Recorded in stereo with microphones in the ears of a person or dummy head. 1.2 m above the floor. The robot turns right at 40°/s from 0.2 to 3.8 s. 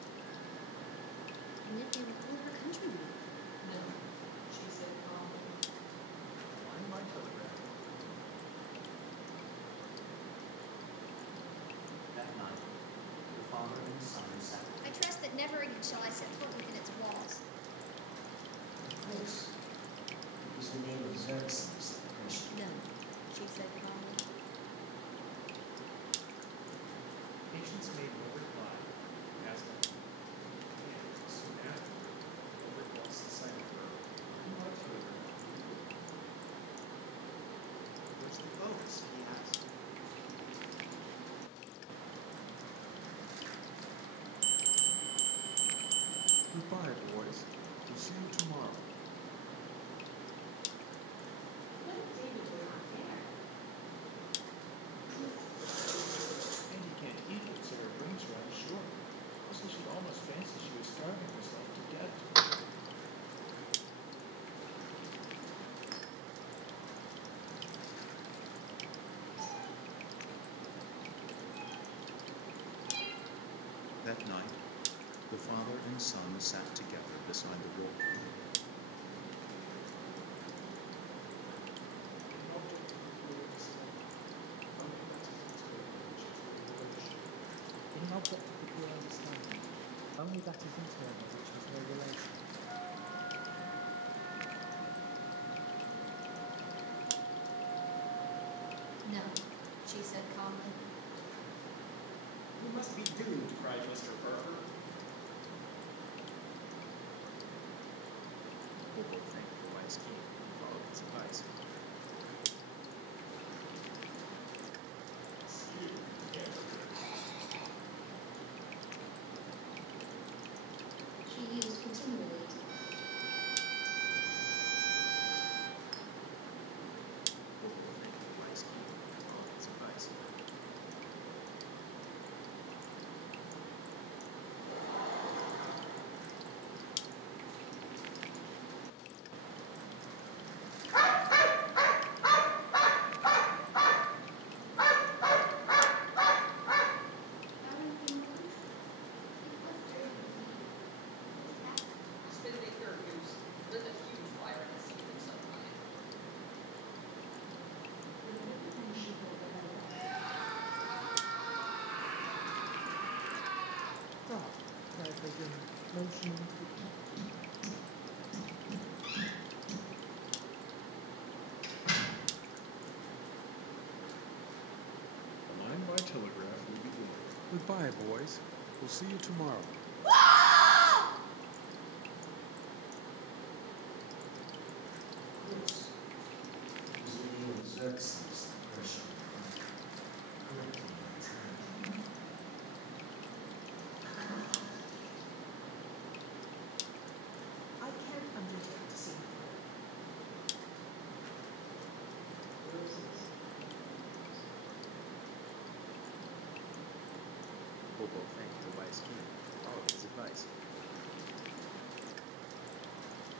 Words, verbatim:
And yet they would call her country music. No. She said, um, find my telegram. That night, the father and the son sat. I trust that never again shall I set foot within its walls. Close. It was the name of Xerxes, the Persian. No, she said calmly. Patience made no reply. Asked him, and soon afterward, Gilbert lost sight of her. Find my telegram. What's the focus? He asked. Goodbye, boys. We'll see you tomorrow. What is David doing out there? Andy can't eat what Sarah brings her, I'm sure. Else I should almost fancy she was starving herself to death. That night, the father and son sat together beside the rock. In an object of the curious understanding, only that is internal which has no relation to external. In an object of the pure understanding, only that is internal which has no relation. No, she said calmly. We must be doomed, cried Mister Parker. Bobo thanked the wise king and followed his advice. Seated in Canterbury. She used continually to... Bobo thanked the wise king and followed his advice. Aspen Bay Fair goose lit a huge fire and has seated himself on it. But of everything she thought the hell about. Stop, cried Virginia, motioning to the... A line by telegraph will be welcome. Goodbye, boys. We'll see you tomorrow. Of course. It was the name of Xerxes, the Persian conqueror, collecting a tribute. I can't undertake to see you through. Roses and thorns. Bobo thanked the wise king and followed his advice.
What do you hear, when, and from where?
1.6 s a woman speaking: 40° left, 0.7 m; by 3.2 s 100° left, 0.7 m
3.6 s a woman speaking: 55° left (ahead or behind), 3 m; by 5.5 s 65° left (ahead or behind), 3 m
6.5 s a man speaking: 15° right (ahead or behind), 1.8 m
12.1 s a man speaking: 50° right (ahead or behind), 2.5 m
14.8 s a woman speaking: 50° left (ahead or behind), 1.1 m
18.8 s a man speaking: 5° left (ahead or behind), 6 m
22.5 s a woman speaking: 30° left (ahead or behind), 0.7 m
27.5 s a man speaking: 50° right (ahead or behind), 1.4 m
34.2 s a man speaking: 60° right (ahead or behind), 5 m
38.2 s a man speaking: 80° left, 1.1 m
44.4 s a bell: 70° right (ahead or behind), 0.8 m
46.5 s a man speaking: 70° right (ahead or behind), 1.3 m
51.8 s a woman speaking: 15° left (ahead or behind), 3.5 m
55.1 s a bird: 20° right (ahead or behind), 4.5 m
56.7 s a man speaking: 20° left (ahead or behind), 1.2 m
62.4 s a door slam: 20° right (ahead or behind), 0.5 m
65.9 s a clink: 65° right (ahead or behind), 1.4 m
69.4 s a cat meowing: 35° right (ahead or behind), 5.5 m
74.0 s a man speaking: 50° left (ahead or behind), 0.5 m
78.0 s a microwave: 60° right (ahead or behind), 1.7 m
82.3 s a man speaking: 80° left, 3 m
87.9 s a man speaking: 65° right (ahead or behind), 0.7 m
92.6 s a flute: 25° left (ahead or behind), 3.5 m
99.0 s a woman speaking: 45° right (ahead or behind), 2.5 m
102.6 s a man speaking: 50° left (ahead or behind), 2 m
108.8 s a man speaking: 65° right (ahead or behind), 1.1 m
115.5 s a man speaking: centre (ahead or behind), 5.5 m
116.9 s a cough: 5° right (ahead or behind), 5 m
121.3 s a woman speaking: 5° left (ahead or behind), 4.5 m
122.7 s a violin: 50° right (ahead or behind), 0.6 m
125.9 s a clink: 70° right (ahead or behind), 1.0 m
127.5 s a man speaking: 80° left, 1.0 m
134.4 s laughter: 70° left (ahead or behind), 4 m
140.9 s a dog barking: 25° left (ahead or behind), 1.4 m
147.6 s a woman speaking: 55° left (ahead or behind), 2.5 m
152.2 s a man speaking: centre (ahead or behind), 5.5 m
158.2 s a woman speaking: 25° right (ahead or behind), 6.5 m
159.9 s a scream: 5° left (ahead or behind), 6 m
164.3 s a woman speaking: 20° left (ahead or behind), 0.6 m
166.8 s tapping: centre (ahead or behind), 7 m
169.0 s a door slam: 70° left (ahead or behind), 4.5 m
175.5 s a man speaking: 55° left (ahead or behind), 0.9 m
177.5 s a man speaking: 45° right (ahead or behind), 0.5 m
180.0 s a scream: 60° right (ahead or behind), 1.6 m
185.2 s a man speaking: 5° left (ahead or behind), 7 m
191.6 s a toilet flushing: 5° left (ahead or behind), 4.5 m
197.8 s a woman speaking: 10° left (ahead or behind), 1.5 m
202.6 s a woman speaking: 5° right (ahead or behind), 6 m
207.9 s a man speaking: 15° right (ahead or behind), 0.6 m